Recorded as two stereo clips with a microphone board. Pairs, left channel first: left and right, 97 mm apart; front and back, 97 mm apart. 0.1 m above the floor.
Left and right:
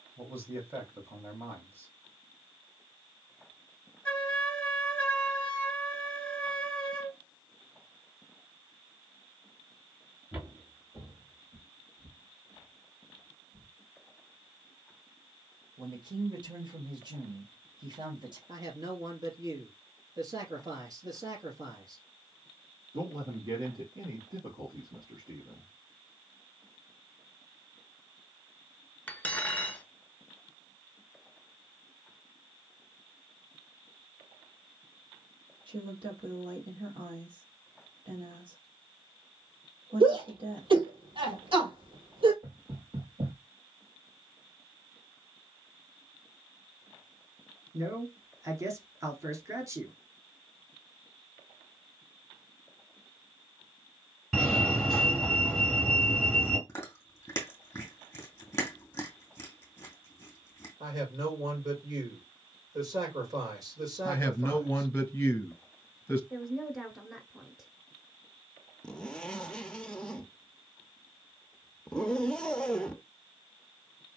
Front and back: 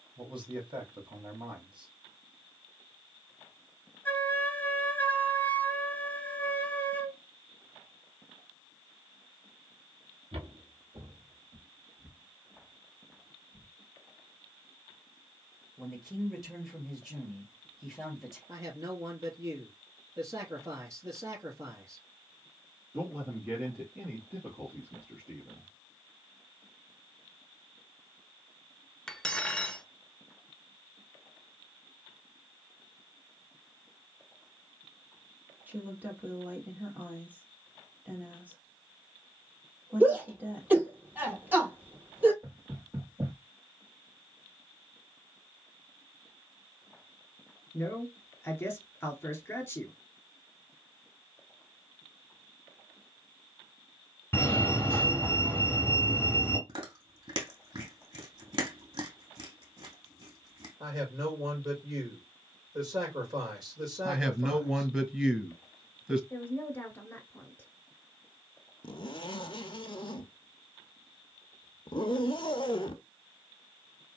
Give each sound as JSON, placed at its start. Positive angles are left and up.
{"t": 0.2, "sound": "a man speaking", "azimuth_deg": -155, "distance_m": 3.0}
{"t": 4.0, "sound": "a flute", "azimuth_deg": 40, "distance_m": 1.2}
{"t": 10.3, "sound": "footsteps", "azimuth_deg": -165, "distance_m": 2.0}
{"t": 15.8, "sound": "a man speaking", "azimuth_deg": -90, "distance_m": 2.0}
{"t": 18.5, "sound": "a man speaking", "azimuth_deg": -130, "distance_m": 2.0}
{"t": 22.9, "sound": "a man speaking", "azimuth_deg": -115, "distance_m": 2.0}
{"t": 29.1, "sound": "cutlery clinking", "azimuth_deg": 65, "distance_m": 0.8}
{"t": 35.7, "sound": "a woman speaking", "azimuth_deg": -105, "distance_m": 2.5}
{"t": 40.0, "sound": "a shout", "azimuth_deg": -110, "distance_m": 3.0}
{"t": 42.4, "sound": "knocking", "azimuth_deg": -125, "distance_m": 4.0}
{"t": 47.7, "sound": "a man speaking", "azimuth_deg": -50, "distance_m": 1.7}
{"t": 54.3, "sound": "a fire alarm", "azimuth_deg": 5, "distance_m": 2.0}
{"t": 56.7, "sound": "chewing", "azimuth_deg": 150, "distance_m": 1.8}
{"t": 60.8, "sound": "a man speaking", "azimuth_deg": -135, "distance_m": 4.0}
{"t": 64.0, "sound": "a man speaking", "azimuth_deg": 110, "distance_m": 1.2}
{"t": 66.3, "sound": "a woman speaking", "azimuth_deg": -5, "distance_m": 1.3}
{"t": 68.8, "sound": "a zipper", "azimuth_deg": 10, "distance_m": 0.7}